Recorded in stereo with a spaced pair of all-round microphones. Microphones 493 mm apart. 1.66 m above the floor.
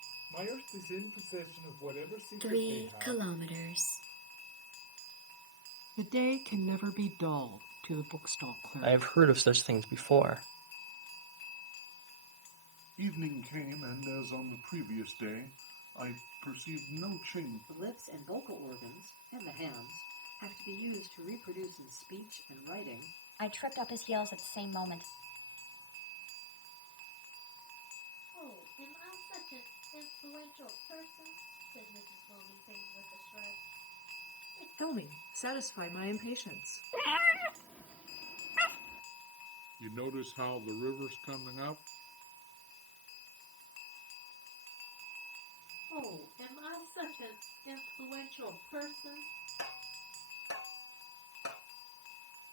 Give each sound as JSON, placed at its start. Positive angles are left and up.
{"t": 0.3, "sound": "a man speaking", "side_deg": -15, "distance_m": 6.0}
{"t": 2.4, "sound": "a woman speaking", "side_deg": -25, "distance_m": 1.3}
{"t": 6.0, "sound": "a woman speaking", "side_deg": -40, "distance_m": 0.9}
{"t": 8.8, "sound": "a man speaking", "side_deg": -75, "distance_m": 0.7}
{"t": 13.0, "sound": "a man speaking", "side_deg": -90, "distance_m": 2.0}
{"t": 17.7, "sound": "a man speaking", "side_deg": -90, "distance_m": 3.0}
{"t": 23.4, "sound": "a woman speaking", "side_deg": 55, "distance_m": 1.6}
{"t": 28.3, "sound": "a woman speaking", "side_deg": 5, "distance_m": 7.5}
{"t": 34.8, "sound": "a woman speaking", "side_deg": 25, "distance_m": 2.0}
{"t": 36.9, "sound": "a cat meowing", "side_deg": -5, "distance_m": 1.1}
{"t": 39.8, "sound": "a man speaking", "side_deg": -25, "distance_m": 0.8}
{"t": 45.9, "sound": "a woman speaking", "side_deg": -35, "distance_m": 6.5}
{"t": 49.6, "sound": "tapping", "side_deg": 30, "distance_m": 3.5}